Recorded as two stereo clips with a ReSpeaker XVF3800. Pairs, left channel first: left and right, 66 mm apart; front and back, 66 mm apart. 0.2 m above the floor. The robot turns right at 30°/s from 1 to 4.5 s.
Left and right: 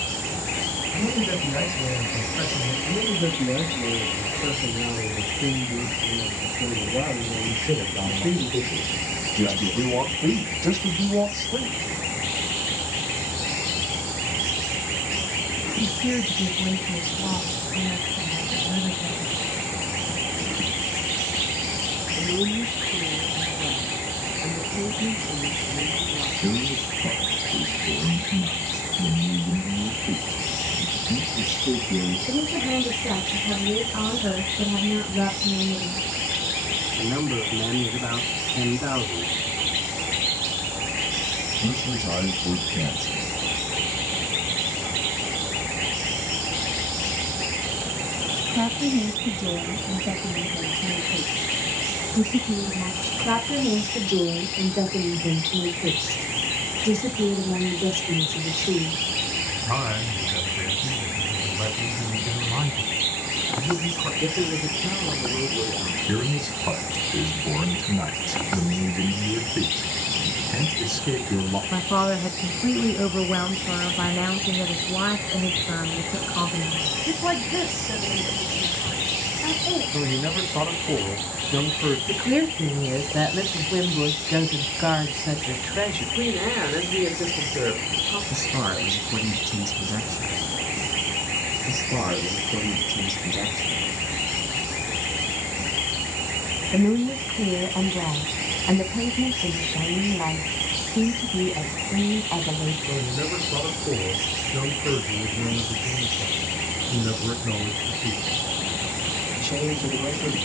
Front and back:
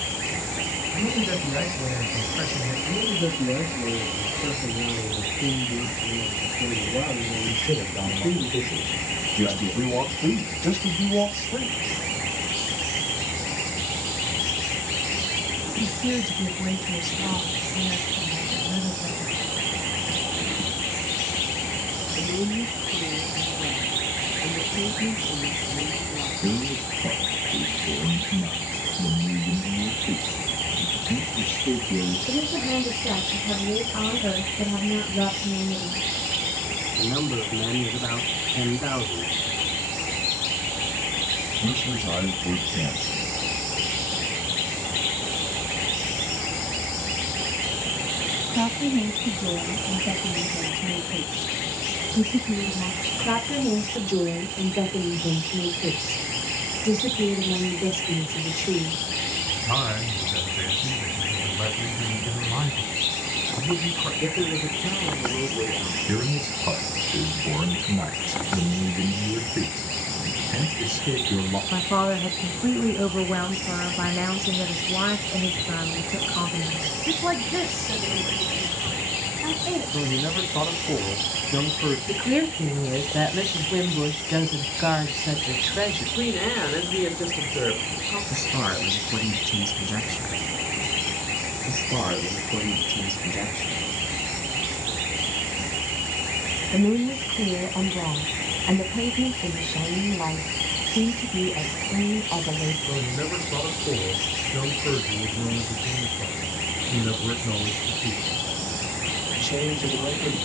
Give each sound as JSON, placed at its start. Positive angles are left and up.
{"t": 0.9, "sound": "a man speaking", "azimuth_deg": 30, "distance_m": 1.8}
{"t": 2.9, "sound": "a man speaking", "azimuth_deg": -70, "distance_m": 3.5}
{"t": 7.5, "sound": "a man speaking", "azimuth_deg": -45, "distance_m": 4.5}
{"t": 9.3, "sound": "a man speaking", "azimuth_deg": -50, "distance_m": 6.5}
{"t": 15.8, "sound": "a woman speaking", "azimuth_deg": 90, "distance_m": 1.0}
{"t": 22.2, "sound": "a woman speaking", "azimuth_deg": -5, "distance_m": 2.5}
{"t": 26.4, "sound": "a man speaking", "azimuth_deg": 60, "distance_m": 3.0}
{"t": 32.3, "sound": "a woman speaking", "azimuth_deg": -25, "distance_m": 4.0}
{"t": 37.0, "sound": "a man speaking", "azimuth_deg": -35, "distance_m": 7.5}
{"t": 41.6, "sound": "a man speaking", "azimuth_deg": -55, "distance_m": 4.0}
{"t": 48.3, "sound": "a woman speaking", "azimuth_deg": -50, "distance_m": 7.0}
{"t": 53.0, "sound": "a woman speaking", "azimuth_deg": -45, "distance_m": 3.5}
{"t": 59.5, "sound": "a man speaking", "azimuth_deg": -80, "distance_m": 1.7}
{"t": 64.2, "sound": "a man speaking", "azimuth_deg": -40, "distance_m": 4.5}
{"t": 66.1, "sound": "a man speaking", "azimuth_deg": 180, "distance_m": 1.2}
{"t": 71.7, "sound": "a woman speaking", "azimuth_deg": 35, "distance_m": 1.7}
{"t": 77.1, "sound": "a woman speaking", "azimuth_deg": 85, "distance_m": 1.8}
{"t": 79.9, "sound": "a man speaking", "azimuth_deg": -15, "distance_m": 1.2}
{"t": 82.1, "sound": "a woman speaking", "azimuth_deg": -130, "distance_m": 1.0}
{"t": 86.2, "sound": "a woman speaking", "azimuth_deg": -55, "distance_m": 2.0}
{"t": 88.3, "sound": "a man speaking", "azimuth_deg": -75, "distance_m": 2.5}
{"t": 91.7, "sound": "a man speaking", "azimuth_deg": -70, "distance_m": 3.5}
{"t": 96.7, "sound": "a woman speaking", "azimuth_deg": 45, "distance_m": 1.1}
{"t": 102.9, "sound": "a man speaking", "azimuth_deg": -55, "distance_m": 2.0}
{"t": 109.4, "sound": "a man speaking", "azimuth_deg": -25, "distance_m": 5.5}